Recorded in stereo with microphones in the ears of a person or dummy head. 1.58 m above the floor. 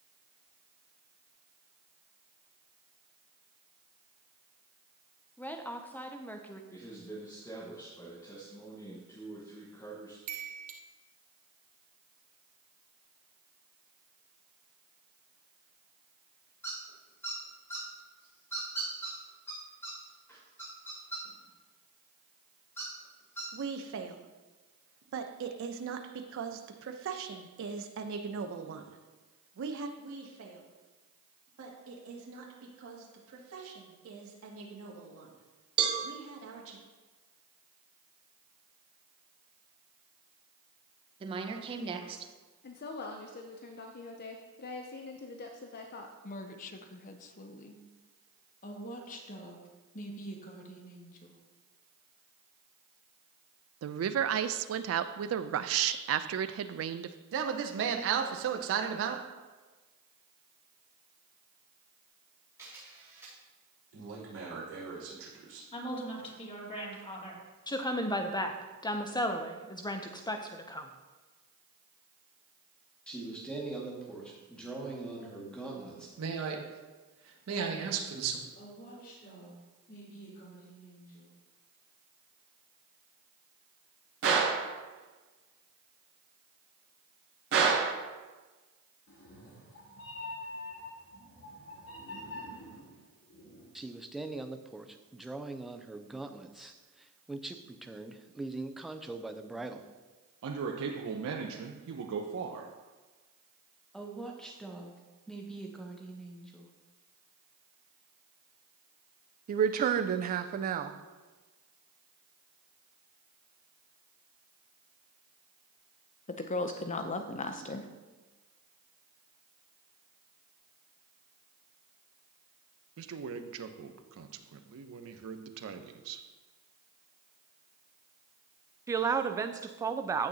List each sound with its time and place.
5.4 s a woman speaking: 10° left (ahead or behind), 0.6 m
6.7 s a man speaking: 15° left (ahead or behind), 1.4 m
10.3 s a chime: 40° right (ahead or behind), 1.1 m
16.6 s a squeak: 15° left (ahead or behind), 3 m
23.5 s a woman speaking: 70° right (ahead or behind), 0.9 m
30.0 s a woman speaking: 85° right, 2.5 m
35.8 s a cowbell: 25° right (ahead or behind), 1.3 m
41.2 s a woman speaking: 30° right (ahead or behind), 1.2 m
42.6 s a woman speaking: 50° left (ahead or behind), 0.6 m
46.2 s a woman speaking: 45° left (ahead or behind), 0.9 m
48.6 s a woman speaking: 50° left (ahead or behind), 1.8 m
53.8 s a woman speaking: 75° right (ahead or behind), 0.6 m
57.3 s a man speaking: 65° right (ahead or behind), 0.9 m
62.6 s a camera shutter: 15° right (ahead or behind), 4.5 m
63.9 s a man speaking: 85° right, 5 m
65.7 s a woman speaking: 30° left (ahead or behind), 3 m
67.7 s a woman speaking: 20° left (ahead or behind), 0.7 m
73.1 s a man speaking: 5° left (ahead or behind), 2 m
76.2 s a man speaking: 85° right, 1.5 m
78.5 s a woman speaking: 55° left (ahead or behind), 4 m
84.2 s a gunshot: 65° right (ahead or behind), 4 m
89.1 s a cat meowing: 65° left (ahead or behind), 1.8 m
93.8 s a man speaking: centre (ahead or behind), 0.5 m
100.4 s a man speaking: 70° right (ahead or behind), 0.8 m
103.9 s a woman speaking: 5° left (ahead or behind), 1.4 m
109.5 s a woman speaking: 40° right (ahead or behind), 0.6 m
116.3 s a woman speaking: 40° left (ahead or behind), 0.6 m
123.0 s a man speaking: 75° right (ahead or behind), 0.9 m
128.9 s a woman speaking: 15° right (ahead or behind), 0.5 m